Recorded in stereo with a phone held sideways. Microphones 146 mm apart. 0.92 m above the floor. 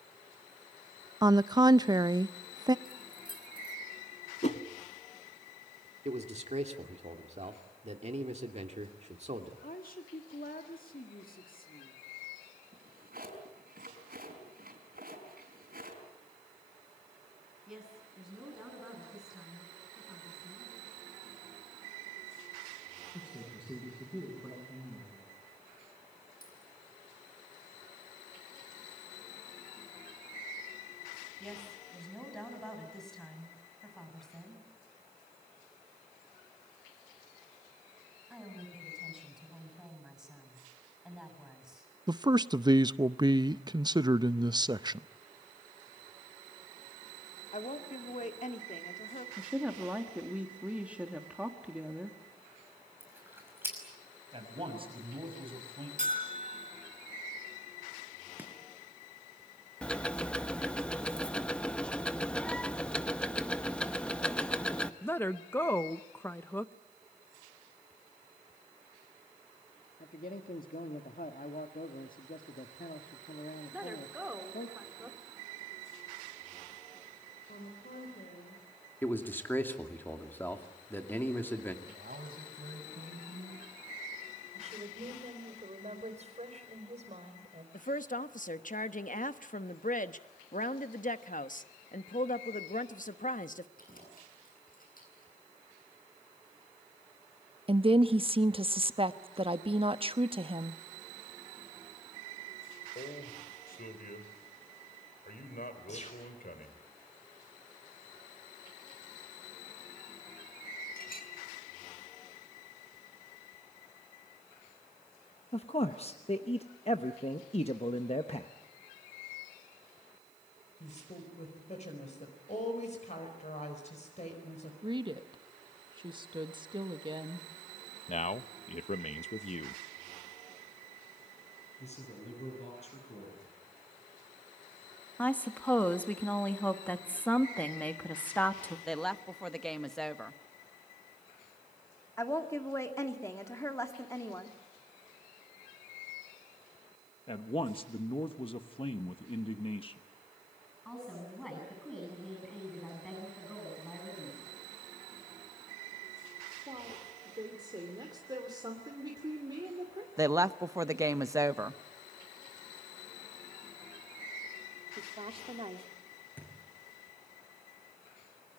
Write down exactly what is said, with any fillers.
On the contrary, fa- it was disgraceful, he told himself, that any misadventure should so do. I should be glad to see you succeed. Yes, there's no doubt about it this time. Yes, there's no doubt about it this time, her father said. I only paid attention to one thing, my son, and that was... The first of these will be considered in this section. I won't give away anything until her... I should have liked that we three should have talked together. At once, the north was aflame. Let her go, cried Hook. After getting things going at the hut, I walked over and suggested that Pal should come around the Let her go, cried Hook. It was disgraceful, he told himself, that any misadventure... The first officer, charging aft from the bridge, rounded the deck house and pulled up with a grunt of surprise to... And then he seemed to suspect that I be not true to him. Oh, Sylvia, are you not willful and cunning? Of course, they eat everything eatable in their path. He spoke with bitterness that always characterized his statements of... Read it. She stood still again. Now, it remains with you. This is a LibriVox recording. I suppose we can only hope that something may put a stop to it. They left before the game is over. I won't give away anything, and to her less than anyone. At once, the north was aflame with indignation. Also, his wife, the queen, had made pains about begging for gold to my relief. Why, they'd say next there was something between me and the prince. They left before the game was over. He flashed the knife.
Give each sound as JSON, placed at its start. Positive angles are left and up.
{"t": 1.2, "sound": "a woman speaking", "side_deg": -30, "distance_m": 0.5}
{"t": 2.9, "sound": "keys jangling", "side_deg": -35, "distance_m": 2.0}
{"t": 4.4, "sound": "a whoosh", "side_deg": 50, "distance_m": 1.1}
{"t": 6.0, "sound": "a man speaking", "side_deg": -50, "distance_m": 2.0}
{"t": 9.6, "sound": "a woman speaking", "side_deg": 75, "distance_m": 2.0}
{"t": 12.7, "sound": "a drawer", "side_deg": -85, "distance_m": 4.5}
{"t": 17.7, "sound": "a woman speaking", "side_deg": -5, "distance_m": 10.0}
{"t": 23.1, "sound": "a man speaking", "side_deg": 15, "distance_m": 8.0}
{"t": 26.4, "sound": "a dropped coin", "side_deg": 80, "distance_m": 7.5}
{"t": 31.4, "sound": "a woman speaking", "side_deg": 5, "distance_m": 6.0}
{"t": 38.3, "sound": "a woman speaking", "side_deg": -5, "distance_m": 7.0}
{"t": 42.1, "sound": "a man speaking", "side_deg": -30, "distance_m": 0.6}
{"t": 47.5, "sound": "a woman speaking", "side_deg": 55, "distance_m": 1.8}
{"t": 49.4, "sound": "a woman speaking", "side_deg": -10, "distance_m": 1.9}
{"t": 53.0, "sound": "chewing", "side_deg": -15, "distance_m": 6.0}
{"t": 54.3, "sound": "a man speaking", "side_deg": -35, "distance_m": 6.0}
{"t": 56.0, "sound": "a bell", "side_deg": -55, "distance_m": 8.5}
{"t": 58.4, "sound": "chopping", "side_deg": -10, "distance_m": 4.5}
{"t": 59.8, "sound": "ticking", "side_deg": 5, "distance_m": 0.9}
{"t": 65.0, "sound": "a woman speaking", "side_deg": 15, "distance_m": 0.8}
{"t": 70.0, "sound": "a man speaking", "side_deg": 70, "distance_m": 1.6}
{"t": 73.7, "sound": "a woman speaking", "side_deg": -10, "distance_m": 3.0}
{"t": 77.5, "sound": "a woman speaking", "side_deg": 80, "distance_m": 4.5}
{"t": 79.0, "sound": "a man speaking", "side_deg": 15, "distance_m": 2.0}
{"t": 81.8, "sound": "a man speaking", "side_deg": -85, "distance_m": 5.0}
{"t": 84.5, "sound": "a woman speaking", "side_deg": -50, "distance_m": 4.5}
{"t": 87.7, "sound": "a woman speaking", "side_deg": 65, "distance_m": 1.0}
{"t": 93.8, "sound": "keys jangling", "side_deg": 75, "distance_m": 7.5}
{"t": 97.7, "sound": "a woman speaking", "side_deg": -40, "distance_m": 0.9}
{"t": 103.0, "sound": "a man speaking", "side_deg": 80, "distance_m": 3.5}
{"t": 105.9, "sound": "a gunshot", "side_deg": 50, "distance_m": 5.0}
{"t": 111.0, "sound": "a clink", "side_deg": 75, "distance_m": 4.0}
{"t": 115.5, "sound": "a man speaking", "side_deg": 45, "distance_m": 1.0}
{"t": 120.8, "sound": "a woman speaking", "side_deg": 50, "distance_m": 5.0}
{"t": 124.8, "sound": "a woman speaking", "side_deg": -35, "distance_m": 1.5}
{"t": 128.1, "sound": "a man speaking", "side_deg": 50, "distance_m": 0.7}
{"t": 131.8, "sound": "a man speaking", "side_deg": 50, "distance_m": 9.5}
{"t": 135.2, "sound": "a woman speaking", "side_deg": 10, "distance_m": 1.3}
{"t": 138.9, "sound": "a woman speaking", "side_deg": 5, "distance_m": 1.0}
{"t": 142.2, "sound": "a woman speaking", "side_deg": 20, "distance_m": 2.5}
{"t": 147.3, "sound": "a man speaking", "side_deg": 35, "distance_m": 1.2}
{"t": 150.8, "sound": "a woman speaking", "side_deg": 5, "distance_m": 8.5}
{"t": 156.7, "sound": "a woman speaking", "side_deg": -30, "distance_m": 3.0}
{"t": 160.2, "sound": "a woman speaking", "side_deg": -20, "distance_m": 0.7}
{"t": 165.0, "sound": "a woman speaking", "side_deg": -40, "distance_m": 1.9}
{"t": 166.4, "sound": "a thud", "side_deg": 10, "distance_m": 6.5}